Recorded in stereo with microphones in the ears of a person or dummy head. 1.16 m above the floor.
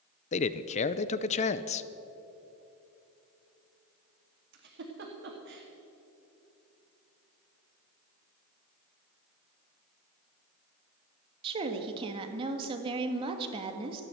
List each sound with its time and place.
0.3 s a man speaking: 30° left (ahead or behind), 0.5 m
4.5 s a giggle: 55° right (ahead or behind), 2 m
11.4 s a woman speaking: 30° right (ahead or behind), 1.6 m